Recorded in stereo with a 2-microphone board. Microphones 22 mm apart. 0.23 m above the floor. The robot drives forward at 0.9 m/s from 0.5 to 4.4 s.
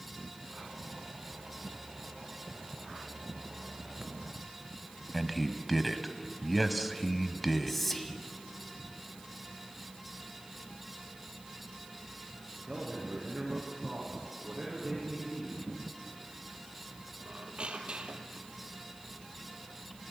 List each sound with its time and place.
5.1 s a man speaking: 5° right (ahead or behind), 1.1 m
7.7 s whispering: 10° left (ahead or behind), 1.5 m
12.6 s a man speaking: centre (ahead or behind), 9 m
17.2 s a squeak: 50° right (ahead or behind), 1.7 m